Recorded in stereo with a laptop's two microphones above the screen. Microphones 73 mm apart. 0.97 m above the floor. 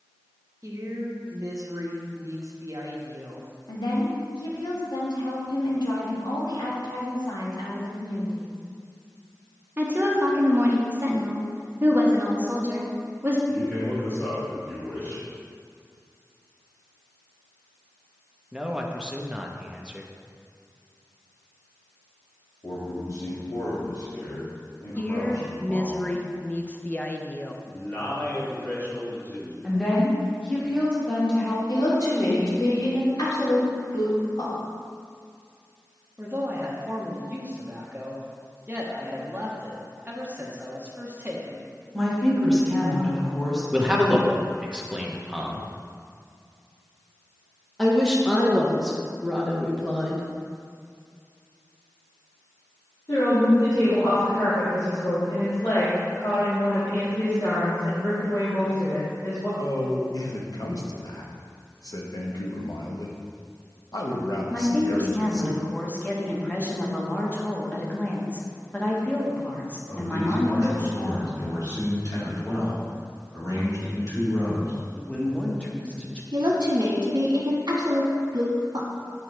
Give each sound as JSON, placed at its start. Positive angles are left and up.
{"t": 0.6, "sound": "a woman speaking", "side_deg": -50, "distance_m": 1.2}
{"t": 3.7, "sound": "a woman speaking", "side_deg": 75, "distance_m": 1.4}
{"t": 9.8, "sound": "a woman speaking", "side_deg": -30, "distance_m": 1.3}
{"t": 13.5, "sound": "a man speaking", "side_deg": 35, "distance_m": 1.3}
{"t": 18.5, "sound": "a man speaking", "side_deg": -10, "distance_m": 0.8}
{"t": 22.6, "sound": "a man speaking", "side_deg": 80, "distance_m": 1.7}
{"t": 24.9, "sound": "a woman speaking", "side_deg": 20, "distance_m": 0.5}
{"t": 27.6, "sound": "a man speaking", "side_deg": 30, "distance_m": 1.1}
{"t": 29.6, "sound": "a woman speaking", "side_deg": 15, "distance_m": 1.1}
{"t": 31.7, "sound": "a woman speaking", "side_deg": 70, "distance_m": 2.5}
{"t": 36.2, "sound": "a man speaking", "side_deg": -25, "distance_m": 0.9}
{"t": 41.9, "sound": "a woman speaking", "side_deg": 5, "distance_m": 2.5}
{"t": 43.7, "sound": "a man speaking", "side_deg": -10, "distance_m": 1.0}
{"t": 47.8, "sound": "a woman speaking", "side_deg": 10, "distance_m": 0.8}
{"t": 53.1, "sound": "a woman speaking", "side_deg": 65, "distance_m": 2.0}
{"t": 59.6, "sound": "a man speaking", "side_deg": 60, "distance_m": 0.8}
{"t": 64.5, "sound": "a woman speaking", "side_deg": 20, "distance_m": 0.9}
{"t": 69.9, "sound": "a man speaking", "side_deg": 60, "distance_m": 2.0}
{"t": 75.0, "sound": "a man speaking", "side_deg": 15, "distance_m": 0.9}
{"t": 76.3, "sound": "a woman speaking", "side_deg": -75, "distance_m": 1.2}